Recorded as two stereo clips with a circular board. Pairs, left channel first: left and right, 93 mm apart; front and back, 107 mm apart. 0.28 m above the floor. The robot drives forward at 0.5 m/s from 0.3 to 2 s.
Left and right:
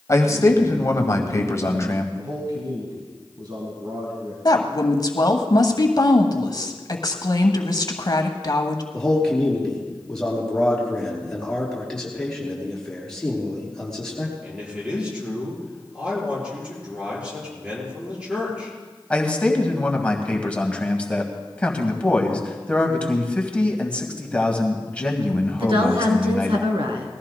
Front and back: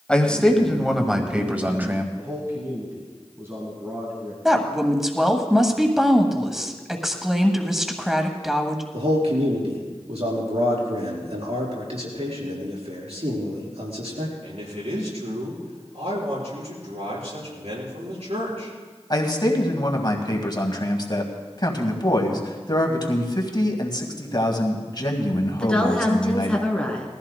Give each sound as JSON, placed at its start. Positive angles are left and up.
{"t": 0.1, "sound": "a man speaking", "azimuth_deg": 75, "distance_m": 1.7}
{"t": 2.2, "sound": "a man speaking", "azimuth_deg": -120, "distance_m": 2.5}
{"t": 4.5, "sound": "a woman speaking", "azimuth_deg": 95, "distance_m": 1.4}
{"t": 8.9, "sound": "a man speaking", "azimuth_deg": 170, "distance_m": 5.0}
{"t": 14.4, "sound": "a man speaking", "azimuth_deg": -170, "distance_m": 6.5}
{"t": 19.1, "sound": "a man speaking", "azimuth_deg": 15, "distance_m": 2.0}
{"t": 25.6, "sound": "a woman speaking", "azimuth_deg": -80, "distance_m": 2.5}